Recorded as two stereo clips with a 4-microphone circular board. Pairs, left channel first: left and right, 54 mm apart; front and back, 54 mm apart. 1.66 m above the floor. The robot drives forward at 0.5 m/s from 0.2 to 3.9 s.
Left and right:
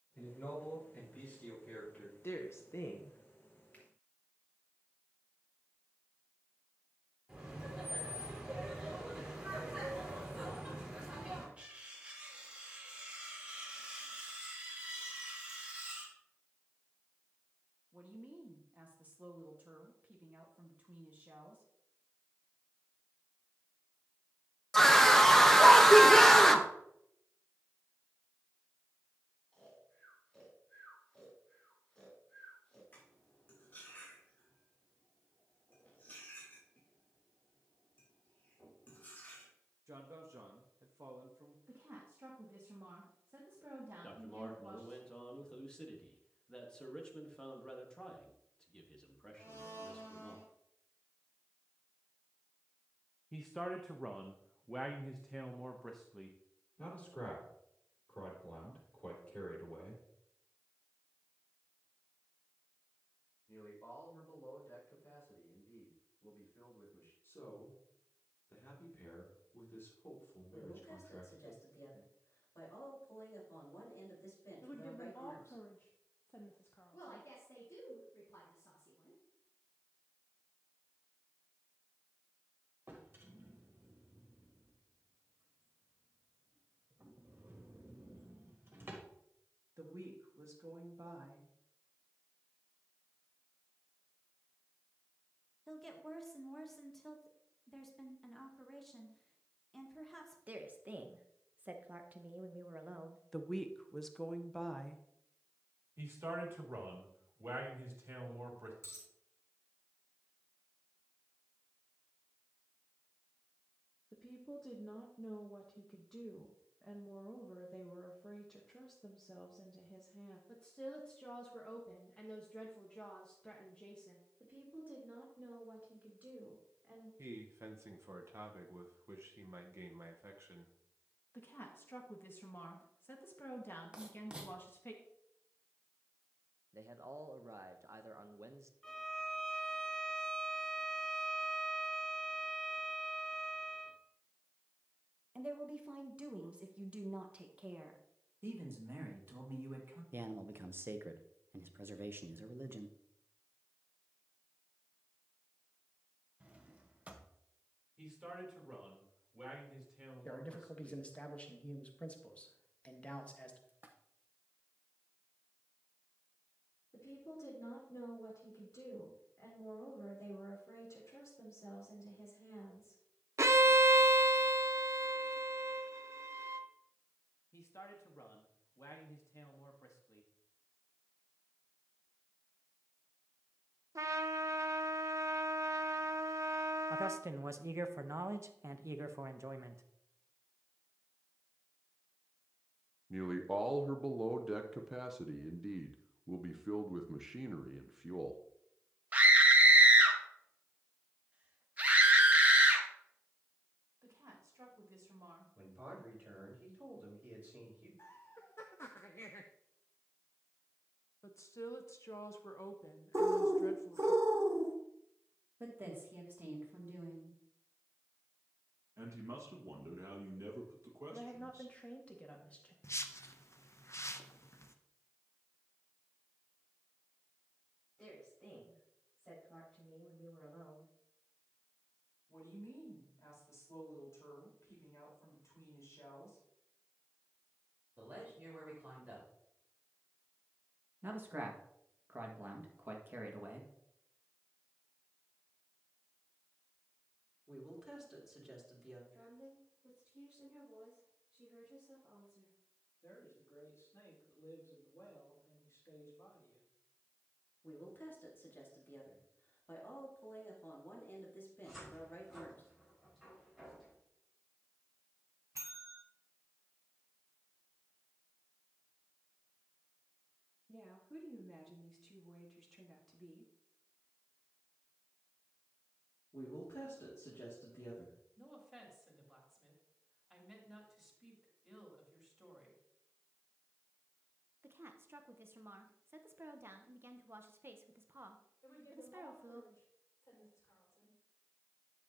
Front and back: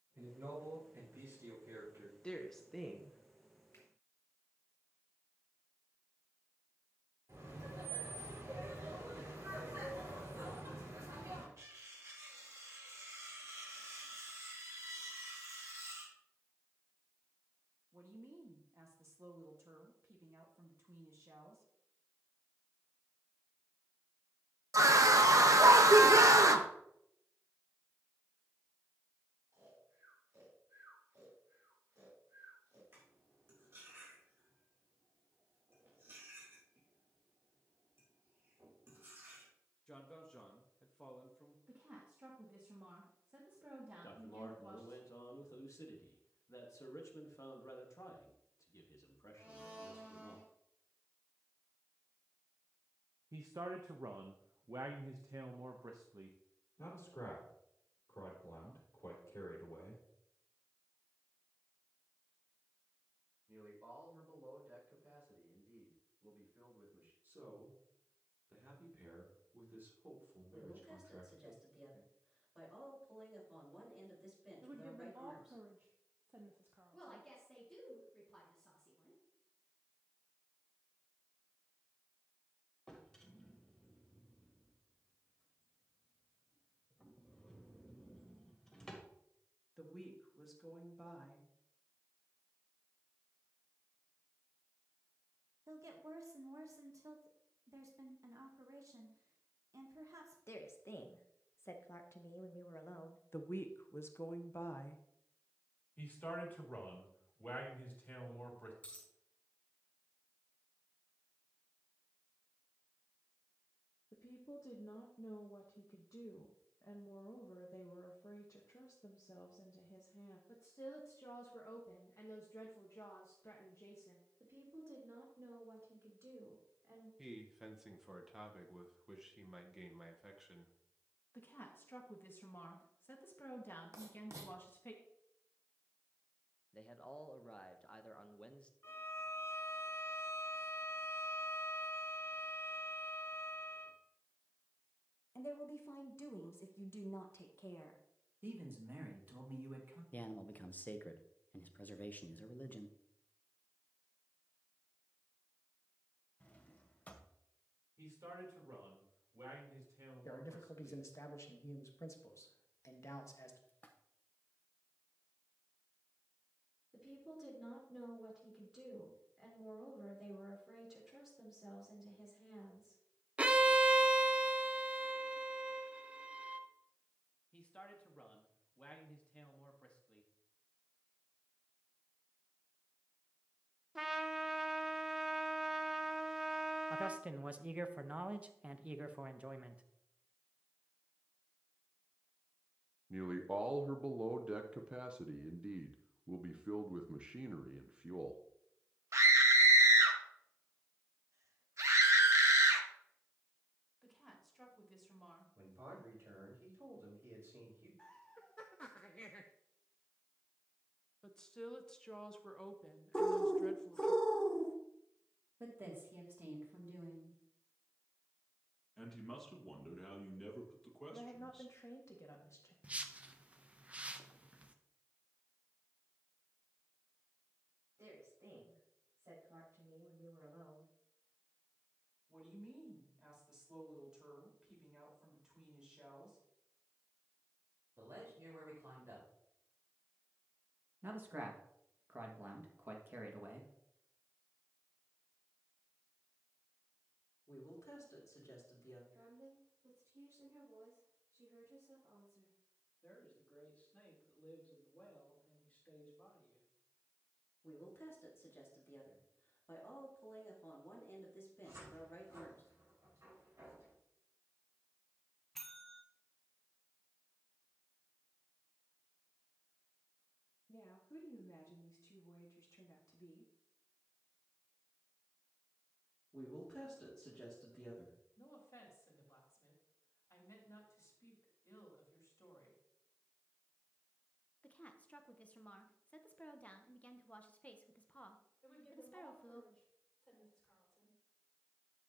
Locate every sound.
0.1 s a man speaking: 150° left, 5 m; by 2.1 s 155° left, 5.5 m
2.2 s a woman speaking: 70° left, 0.7 m; by 3.2 s 115° left, 0.7 m
3.7 s a finger snap: 35° left, 3 m
7.3 s laughter: 165° right, 4 m
11.6 s cutlery clinking: 155° right, 2 m
17.9 s a woman speaking: 150° right, 1.6 m
24.7 s a scream: 175° left, 1.0 m
29.5 s snoring: 165° left, 3.5 m
32.9 s cutlery clinking: 140° left, 2.5 m
39.9 s a man speaking: 75° right, 1.0 m
41.7 s a woman speaking: 130° right, 1.9 m
44.0 s a man speaking: 15° left, 1.3 m
49.4 s a blender: 115° left, 4.5 m
53.3 s a man speaking: 175° left, 0.7 m
56.8 s a man speaking: 30° left, 2.5 m
63.5 s a man speaking: 125° left, 3.5 m
67.2 s a man speaking: 130° left, 2.5 m
70.5 s a woman speaking: 100° left, 4 m
74.6 s a woman speaking: 135° left, 0.8 m
76.9 s a woman speaking: 80° left, 2 m
82.9 s a drawer: 75° right, 1.9 m
89.8 s a woman speaking: 90° right, 1.7 m
95.7 s a woman speaking: 175° left, 1.1 m
100.5 s a woman speaking: 35° right, 0.7 m
103.3 s a woman speaking: 5° left, 0.7 m
106.0 s a man speaking: 55° right, 2 m
108.8 s a dropped coin: 65° left, 4.5 m
114.1 s a woman speaking: 5° left, 1.0 m
120.5 s a woman speaking: 20° left, 1.2 m
124.4 s a woman speaking: 145° right, 3.5 m
127.2 s a man speaking: 100° right, 1.0 m
131.3 s a woman speaking: 45° left, 1.6 m
133.9 s writing: 160° right, 1.4 m
136.7 s a man speaking: 70° right, 0.8 m
138.8 s a violin: 15° left, 0.6 m
145.3 s a woman speaking: 25° right, 1.3 m
148.4 s a man speaking: 130° right, 1.8 m
150.1 s a man speaking: 55° right, 0.8 m
156.4 s a drawer: 45° right, 1.0 m
158.0 s a man speaking: 165° right, 3 m
160.2 s a man speaking: 25° left, 1.3 m
163.7 s a splash: 50° right, 0.9 m
166.9 s a woman speaking: 100° left, 4 m
173.4 s a violin: 115° right, 0.6 m
177.5 s a man speaking: 70° left, 1.4 m
183.9 s a trumpet: 95° right, 0.6 m
186.9 s a man speaking: 115° right, 0.7 m
193.1 s a man speaking: 160° right, 0.6 m
199.1 s a scream: 150° right, 1.1 m
204.0 s a woman speaking: 90° right, 2 m
205.6 s a man speaking: 145° right, 4 m
208.0 s laughter: 70° left, 0.5 m
211.2 s a woman speaking: 80° left, 1.0 m
213.1 s a bird: 75° right, 1.3 m
215.6 s a woman speaking: 135° right, 2.5 m
219.0 s a man speaking: 85° right, 1.6 m
221.1 s a woman speaking: 25° left, 1.7 m
222.8 s a whoosh: 115° left, 0.6 m
228.0 s a woman speaking: 175° left, 5.5 m
232.3 s a woman speaking: 105° left, 4 m
238.0 s a man speaking: 145° right, 4 m
241.0 s a man speaking: 135° right, 1.7 m
247.5 s a woman speaking: 5° right, 2.5 m
249.1 s a woman speaking: 165° right, 5.5 m
253.0 s a man speaking: 65° left, 3.5 m
257.6 s a woman speaking: 45° left, 1.8 m
261.6 s a cupboard door: straight behind, 5 m
265.6 s a bell: 85° right, 1.0 m
270.7 s a woman speaking: straight ahead, 1.6 m
276.3 s a woman speaking: 80° left, 2 m
278.4 s a woman speaking: 5° right, 3 m
284.6 s a woman speaking: 60° right, 0.9 m
288.6 s a woman speaking: 85° left, 5 m